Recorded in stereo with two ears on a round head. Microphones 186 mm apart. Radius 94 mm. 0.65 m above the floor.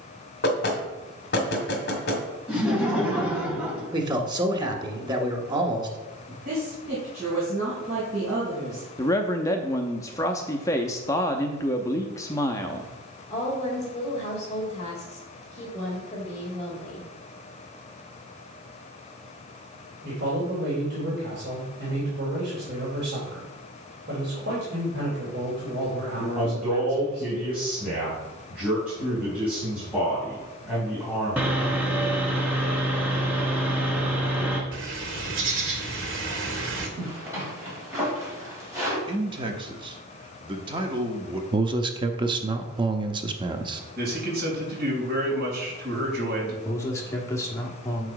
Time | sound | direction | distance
0.4 | knocking | 50° left (ahead or behind) | 1.9 m
2.5 | laughter | 5° right (ahead or behind) | 4.5 m
3.9 | a man speaking | 20° right (ahead or behind) | 1.4 m
6.5 | a woman speaking | 45° right (ahead or behind) | 3.5 m
9.0 | a man speaking | 15° left (ahead or behind) | 0.6 m
13.3 | a woman speaking | 20° left (ahead or behind) | 2.5 m
20.0 | a man speaking | 50° right (ahead or behind) | 3 m
26.4 | a man speaking | 5° right (ahead or behind) | 4.5 m
31.4 | sawing | 10° right (ahead or behind) | 1.5 m
34.7 | a bird | 65° right (ahead or behind) | 2 m
37.0 | a zipper | 15° right (ahead or behind) | 4.5 m
39.1 | a man speaking | 25° right (ahead or behind) | 1.0 m
41.5 | a man speaking | 25° right (ahead or behind) | 0.7 m
44.0 | a man speaking | 45° right (ahead or behind) | 3.5 m
46.6 | a man speaking | 15° left (ahead or behind) | 1.5 m